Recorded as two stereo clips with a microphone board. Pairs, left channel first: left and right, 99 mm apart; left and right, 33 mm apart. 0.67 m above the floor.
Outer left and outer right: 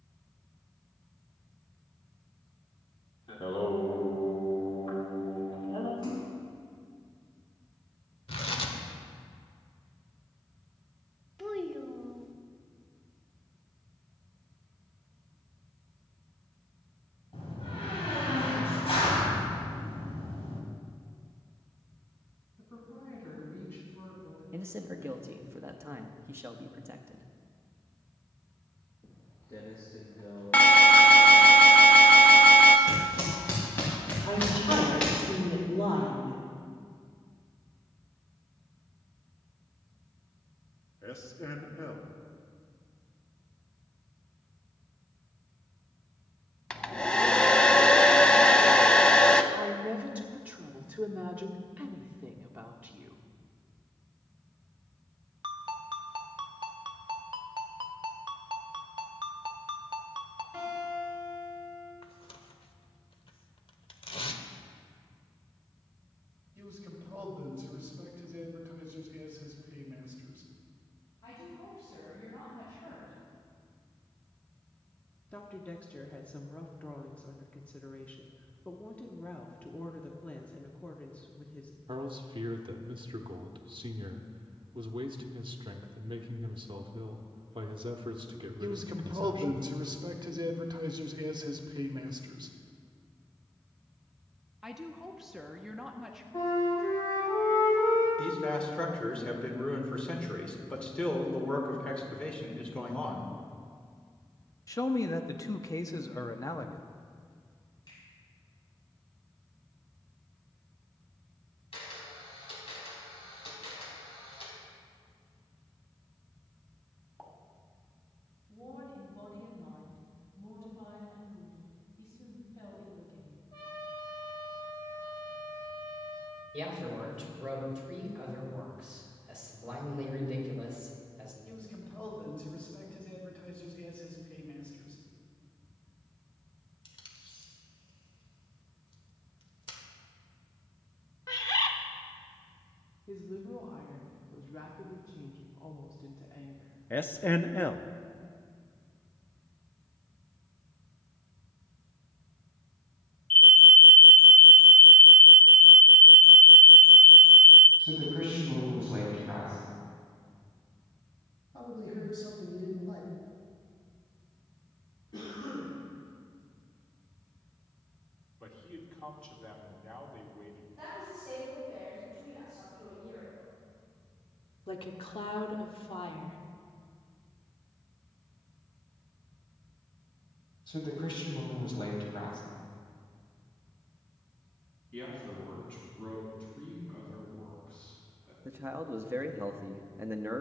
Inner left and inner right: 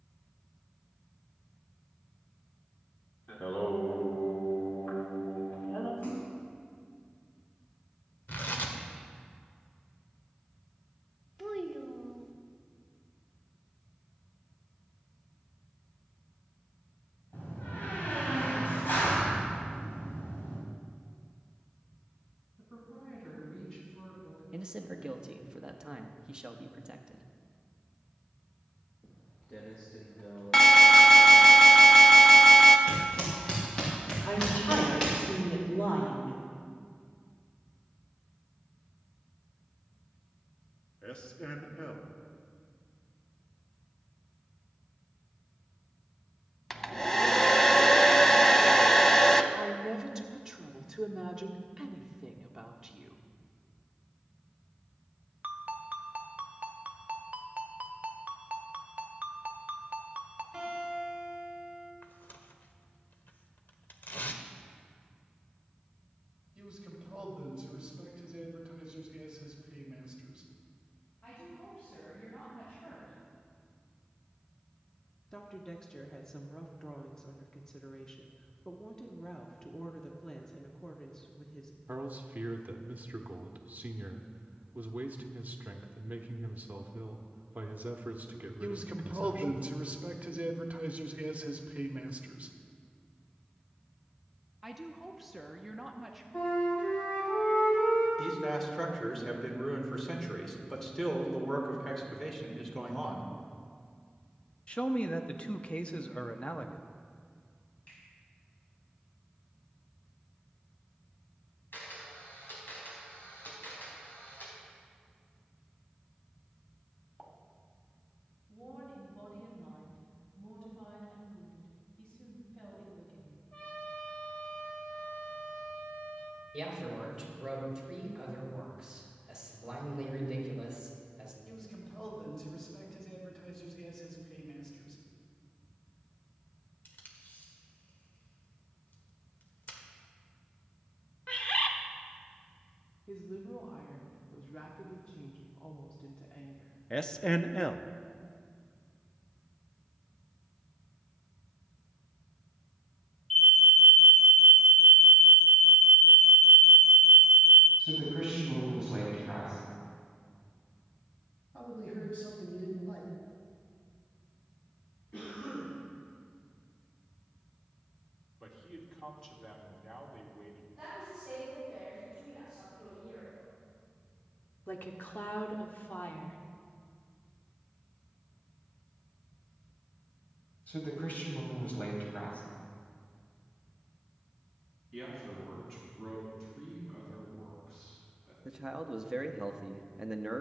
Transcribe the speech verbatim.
Hello. Pollo. The proprietor reached for a book and Innocent or opened it. guilty, for that time he shall be protected. I'm tired of seeing it lying. S N L. I never took the trouble to imagine anything about you. He was compelled then to respect his advertisers as his paymasters. I do hope, sir, you're not much hurt. Doctor Dexter had some rough drawings under consideration, but wanted Ralph to order the plans in accordance with his. Charles feared that Mister Gould, Senior was wasting his strength and making himself ill by his efforts to get rid He was of the compelled then to respect his advertisers as his paymasters. I do hope, sir, you're not much. These vast structures have been ruined for centuries, but still the work of excavation is going on. Show me that the two cases are analogous. Worn in body and mind, mortified and wounded, he soon fell ill again. He afterward wrote three other works, as sublimely ridiculous as. He was compelled then to respect his advertisers as his paymasters. His liberal irony was rapidly changing almost into anger. S N L. So the Christian movement was laid to rest. Probably heard something you didn't like. But he had come to them, and now they waited. That was the state of affairs between us up to a year ago. Like a cloud of fire. So the Christian movement was laid to rest. He afterwards wrote three other works. The child was very healthy, and the nurse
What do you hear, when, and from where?
3.3 s singing: 55° left (ahead or behind), 1.8 m
6.0 s a splash: 55° left (ahead or behind), 3.5 m
8.3 s tearing paper: 80° left, 1.3 m
11.4 s a child speaking: centre (ahead or behind), 1.1 m
17.3 s a door slam: 80° left, 3 m
22.6 s a woman speaking: 25° left (ahead or behind), 5.5 m
24.5 s a man speaking: 25° right (ahead or behind), 0.9 m
29.0 s footsteps: 30° left (ahead or behind), 3 m; by 31.5 s 40° left (ahead or behind), 4.5 m
30.5 s an alarm: 20° left (ahead or behind), 0.7 m
32.9 s footsteps: 35° left (ahead or behind), 5 m; by 35.2 s 5° left (ahead or behind), 4 m
34.2 s a woman speaking: 70° left (ahead or behind), 3.5 m
41.0 s a man speaking: 30° left (ahead or behind), 1.2 m
46.7 s a hair dryer: 10° left (ahead or behind), 0.6 m
49.5 s a woman speaking: 15° right (ahead or behind), 1.3 m
55.4 s a ringtone: 50° right (ahead or behind), 0.7 m
60.5 s a guitar: 10° right (ahead or behind), 4.5 m
62.0 s tearing paper: 65° left (ahead or behind), 0.8 m
66.5 s a man speaking: 20° right (ahead or behind), 3.5 m
71.2 s a woman speaking: 45° left (ahead or behind), 4 m
75.3 s a woman speaking: 15° left (ahead or behind), 0.9 m
81.9 s a man speaking: 55° right (ahead or behind), 1.0 m
88.6 s a man speaking: 45° right (ahead or behind), 1.0 m
94.6 s a woman speaking: 5° right (ahead or behind), 0.7 m
96.3 s a flute: 40° left (ahead or behind), 4 m
98.2 s a man speaking: 10° left (ahead or behind), 1.9 m
104.7 s a man speaking: 35° left (ahead or behind), 0.7 m
107.9 s a finger snap: 45° left (ahead or behind), 5.5 m
111.7 s a camera shutter: 85° left, 3.5 m
117.2 s a pop: centre (ahead or behind), 2 m
118.5 s a woman speaking: 35° left (ahead or behind), 4 m
123.5 s a trumpet: 50° left (ahead or behind), 2.0 m
126.5 s a man speaking: 10° right (ahead or behind), 3.5 m
131.4 s a man speaking: 15° left (ahead or behind), 3 m
136.8 s tape being pulled: 65° left (ahead or behind), 1.5 m
141.3 s a bird: 40° left (ahead or behind), 0.8 m
143.1 s a woman speaking: 40° left (ahead or behind), 1.1 m
146.9 s a man speaking: 20° left (ahead or behind), 0.5 m
153.3 s an alarm: 10° left (ahead or behind), 1.9 m
157.8 s a man speaking: 15° right (ahead or behind), 4.5 m
161.5 s a man speaking: 45° left (ahead or behind), 5 m
165.1 s a cough: 50° left (ahead or behind), 5.5 m
168.4 s a man speaking: 15° left (ahead or behind), 2 m
170.8 s a woman speaking: 5° right (ahead or behind), 5 m
174.7 s a woman speaking: 70° left (ahead or behind), 1.2 m
180.7 s a man speaking: 55° left (ahead or behind), 3.5 m
184.9 s a man speaking: 15° left (ahead or behind), 5 m
188.4 s a man speaking: 25° right (ahead or behind), 0.8 m